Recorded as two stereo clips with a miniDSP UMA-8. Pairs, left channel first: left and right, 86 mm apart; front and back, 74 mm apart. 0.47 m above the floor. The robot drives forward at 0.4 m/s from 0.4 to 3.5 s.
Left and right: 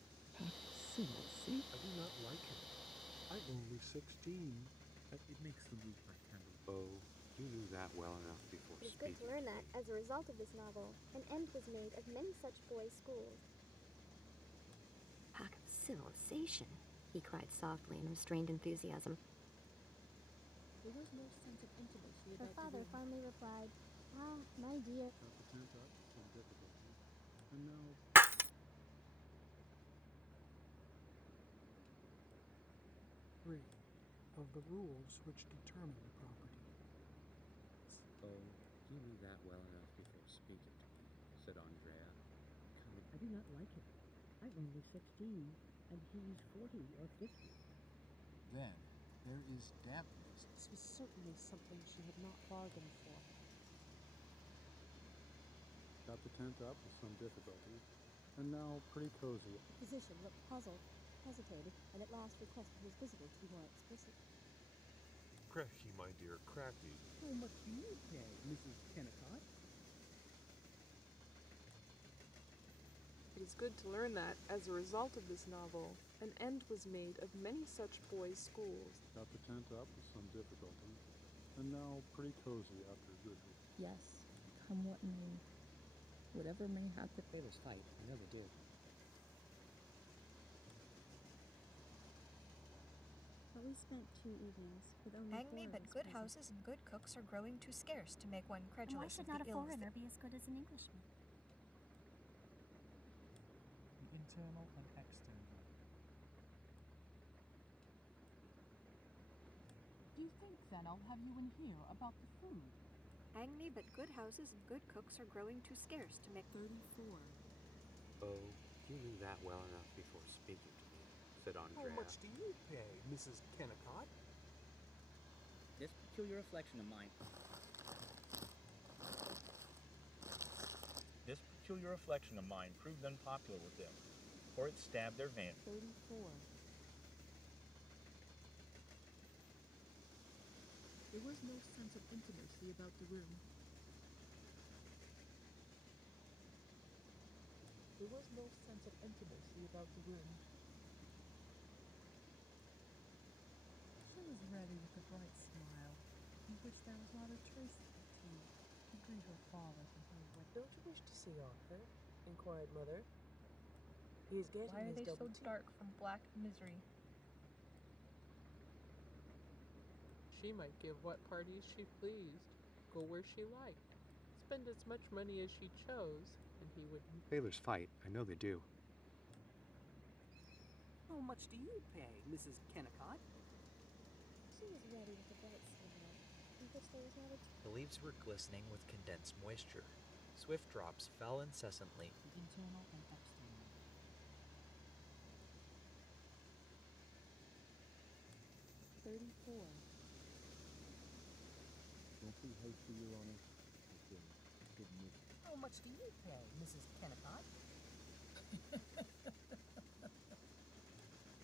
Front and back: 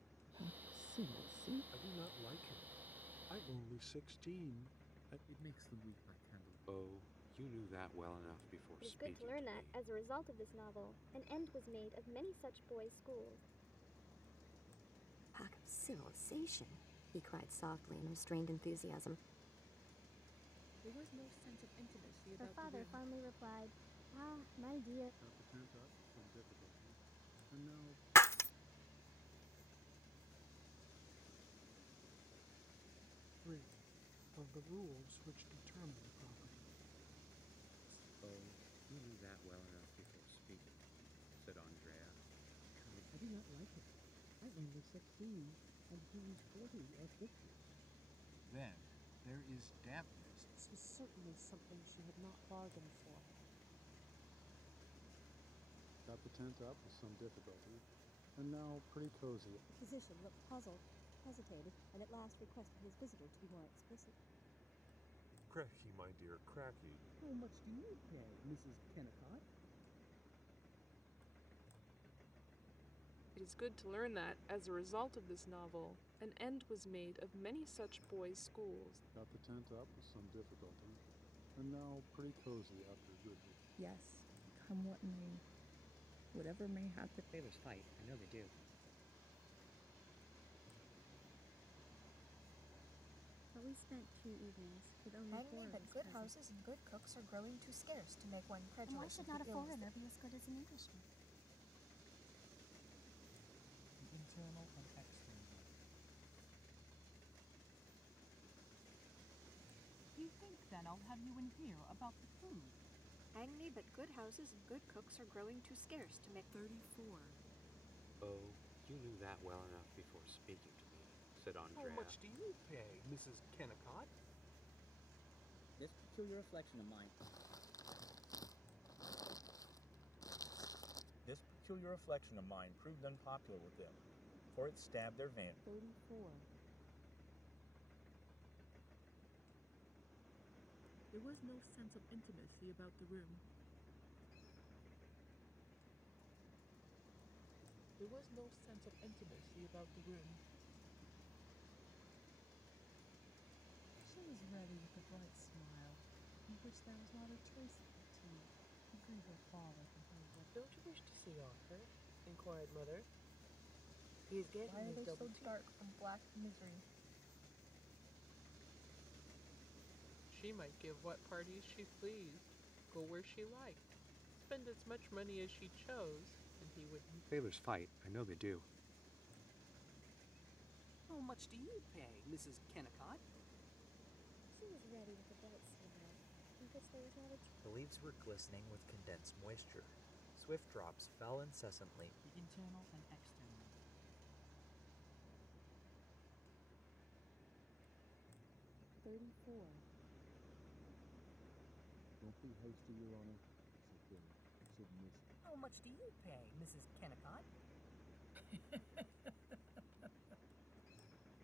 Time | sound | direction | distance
0.3 | a woman speaking | 170° right | ?
1.7 | a man speaking | 30° right | ?
5.3 | a man speaking | 30° right | ?
6.7 | a man speaking | 105° right | ?
8.8 | a woman speaking | 60° right | ?
15.3 | a woman speaking | 20° right | ?
20.8 | a woman speaking | 95° left | ?
22.4 | a woman speaking | 120° right | ?
25.2 | a man speaking | 115° right | ?
28.1 | breaking glass | 35° right | ?
33.4 | a man speaking | 135° left | ?
38.2 | a man speaking | 60° left | ?
43.1 | a man speaking | 160° left | ?
48.5 | a man speaking | 100° left | ?
50.5 | a woman speaking | 135° left | ?
56.1 | a man speaking | 155° left | ?
59.7 | a woman speaking | 40° right | ?
65.5 | a man speaking | 170° left | ?
67.2 | a man speaking | 160° left | ?
73.4 | a woman speaking | 85° left | ?
79.2 | a man speaking | 160° left | ?
83.8 | a woman speaking | 125° right | ?
87.3 | a man speaking | 105° right | ?
93.5 | a woman speaking | 115° left | ?
95.3 | a woman speaking | straight behind | ?
98.9 | a woman speaking | 25° right | ?
104.0 | a man speaking | 40° right | ?
110.2 | a woman speaking | 80° left | ?
113.3 | a woman speaking | 130° right | ?
116.5 | a woman speaking | 85° left | ?
118.2 | a man speaking | 125° right | ?
121.8 | a man speaking | 60° left | ?
125.8 | a man speaking | 5° left | ?
127.2 | crumpling | 35° right | ?
131.2 | a man speaking | 10° right | ?
135.6 | a woman speaking | straight behind | ?
141.1 | a woman speaking | 60° left | ?
148.0 | a woman speaking | 85° right | ?
154.1 | a woman speaking | 25° left | ?
160.6 | a woman speaking | 115° right | ?
164.7 | a woman speaking | 165° right | ?
170.3 | a woman speaking | 75° left | ?
177.3 | a man speaking | 145° left | ?
181.1 | a man speaking | 80° right | ?
184.5 | a woman speaking | 120° right | ?
187.6 | a man speaking | straight ahead | ?
192.2 | a man speaking | 80° right | ?
199.0 | a woman speaking | 170° left | ?
202.2 | a man speaking | 155° right | ?
205.4 | a man speaking | 55° left | ?
208.3 | a giggle | 120° left | ?